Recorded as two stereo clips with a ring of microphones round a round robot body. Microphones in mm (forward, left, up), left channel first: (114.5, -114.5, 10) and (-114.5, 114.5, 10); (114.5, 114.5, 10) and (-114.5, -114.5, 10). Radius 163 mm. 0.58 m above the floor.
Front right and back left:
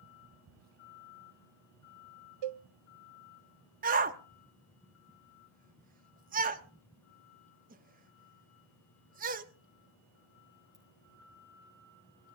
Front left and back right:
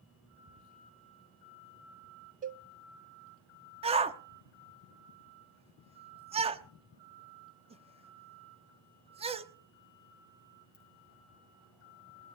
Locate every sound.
0.4 s whispering: straight behind, 6.5 m
2.4 s a cowbell: 160° left, 0.5 m
3.8 s a shout: 170° left, 0.9 m
10.7 s a ringtone: 75° left, 7.5 m